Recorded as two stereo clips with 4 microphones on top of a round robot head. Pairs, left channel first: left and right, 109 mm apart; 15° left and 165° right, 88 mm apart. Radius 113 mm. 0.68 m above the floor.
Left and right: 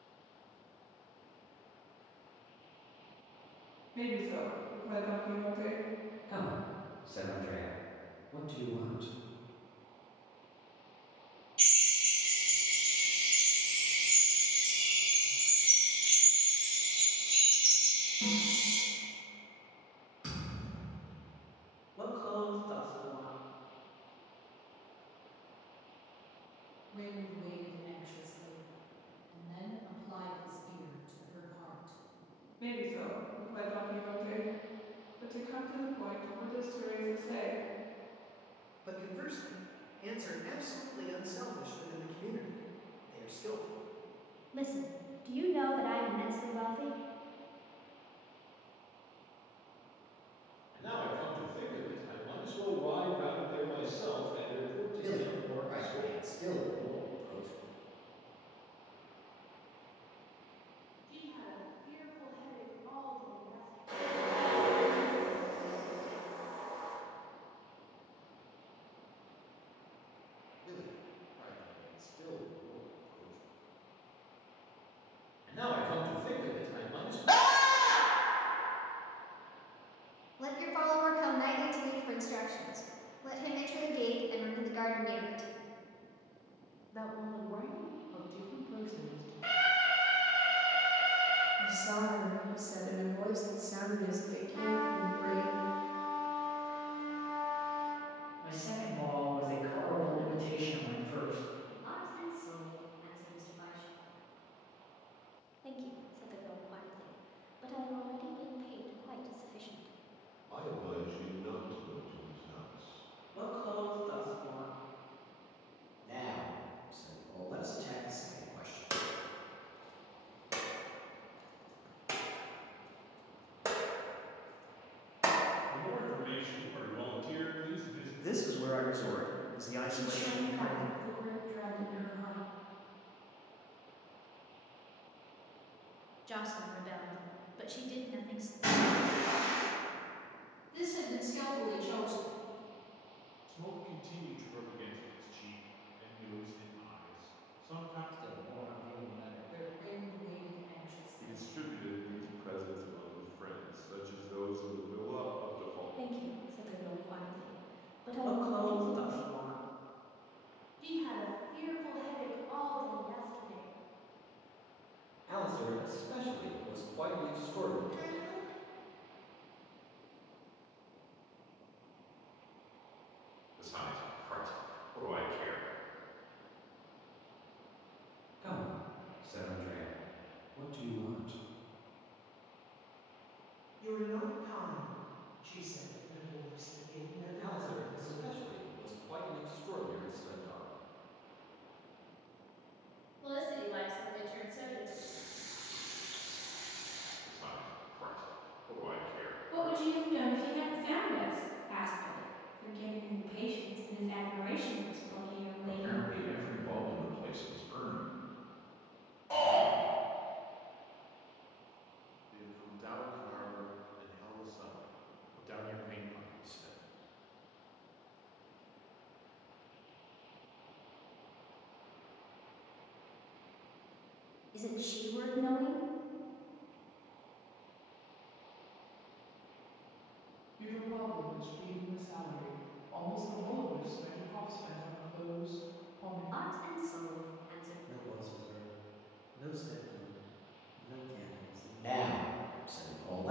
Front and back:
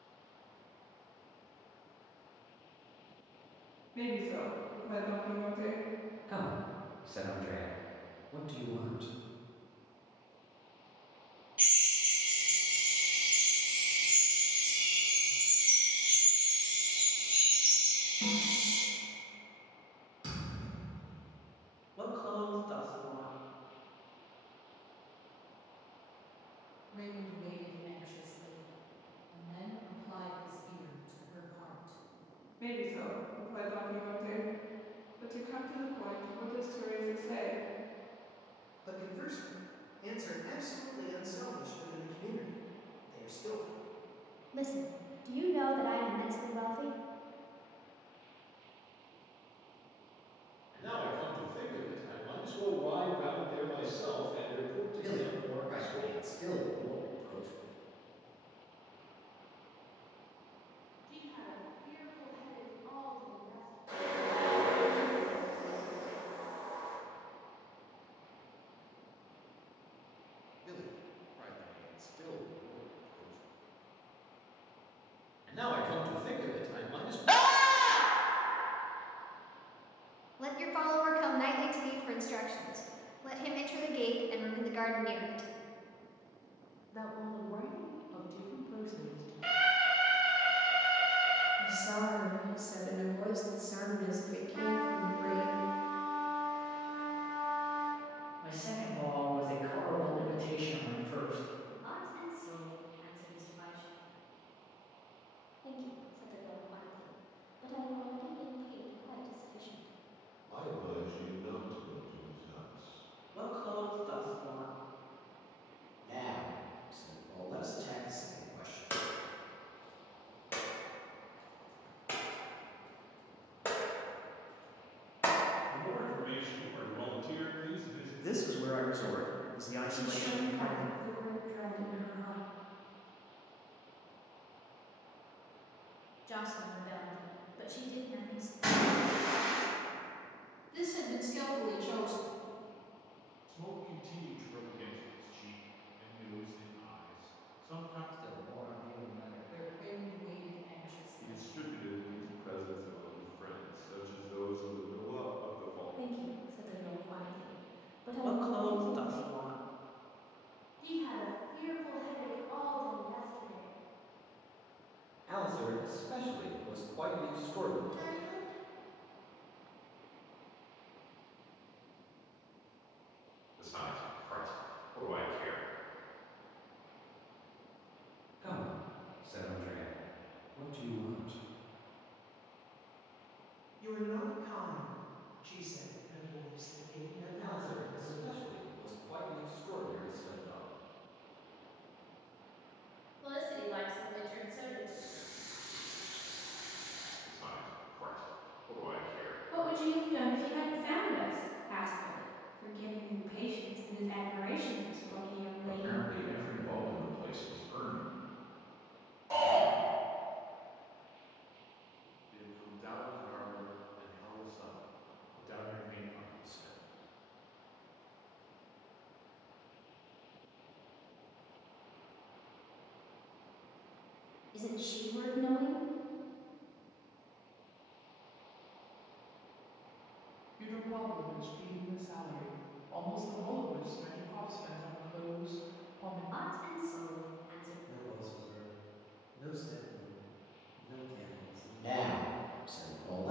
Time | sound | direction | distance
4.0 | a woman speaking | 40° right | 1.5 m
6.3 | a man speaking | 115° left | 0.7 m
11.6 | a drill | 100° right | 0.9 m
18.2 | a toilet flushing | 50° left | 0.5 m
20.2 | a thud | 175° right | 0.8 m
22.0 | a woman speaking | 90° left | 1.1 m
26.9 | a woman speaking | 110° right | 1.6 m
32.6 | a woman speaking | 60° left | 1.3 m
38.9 | a man speaking | 15° right | 0.9 m
44.5 | a woman speaking | 150° right | 0.5 m
50.7 | a man speaking | 100° left | 1.5 m
55.0 | a man speaking | 80° right | 1.0 m
61.1 | a woman speaking | 95° left | 1.6 m
63.9 | a whoosh | 115° right | 1.6 m
70.6 | a man speaking | 95° left | 0.6 m
75.5 | a man speaking | 120° left | 0.8 m
77.3 | a scream | 90° left | 0.6 m
80.4 | a woman speaking | 85° left | 0.5 m
86.9 | a woman speaking | 40° left | 0.6 m
89.4 | a scream | 110° left | 1.1 m
91.6 | a woman speaking | 75° right | 0.8 m
94.5 | a trumpet | 110° left | 1.2 m
98.4 | a man speaking | 95° left | 0.9 m
101.8 | a woman speaking | 140° left | 1.6 m
105.6 | a woman speaking | 5° left | 0.6 m
110.5 | a man speaking | 165° right | 1.4 m
113.3 | a woman speaking | 115° left | 1.8 m
116.0 | a man speaking | 150° right | 1.2 m
118.9 | hammering | 40° right | 0.6 m
125.7 | a man speaking | 120° right | 1.5 m
128.2 | a man speaking | 45° left | 0.5 m
129.9 | a woman speaking | 145° left | 1.2 m
136.3 | a woman speaking | 5° left | 0.6 m
138.6 | a splash | 105° left | 1.7 m
140.7 | a woman speaking | 110° left | 2.0 m
143.5 | a man speaking | 100° right | 1.5 m
148.1 | a man speaking | 70° right | 0.8 m
149.7 | a woman speaking | 95° left | 1.7 m
151.2 | a man speaking | 35° right | 0.6 m
156.0 | a woman speaking | 175° left | 0.9 m
158.2 | a woman speaking | 100° left | 0.6 m
160.8 | a woman speaking | straight ahead | 1.1 m
165.3 | a man speaking | 120° left | 1.9 m
167.9 | a child speaking | 175° right | 0.7 m
173.6 | a man speaking | 35° right | 0.9 m
178.4 | a man speaking | 110° right | 1.4 m
183.8 | a woman speaking | 85° left | 1.6 m
187.4 | a man speaking | straight ahead | 0.7 m
193.2 | a woman speaking | 90° left | 1.4 m
194.9 | a running tap | 90° right | 0.7 m
197.2 | a man speaking | 115° right | 1.0 m
199.5 | a woman speaking | 75° left | 1.6 m
205.6 | a man speaking | 160° right | 1.1 m
209.3 | a shout | 150° left | 1.4 m
212.3 | a man speaking | 55° right | 0.7 m
215.4 | a man speaking | 5° left | 0.7 m
224.5 | a woman speaking | 35° left | 0.6 m
230.6 | a woman speaking | 120° left | 1.5 m
236.3 | a woman speaking | 120° right | 1.0 m
237.9 | a man speaking | 30° right | 0.6 m
241.8 | a man speaking | 20° left | 0.8 m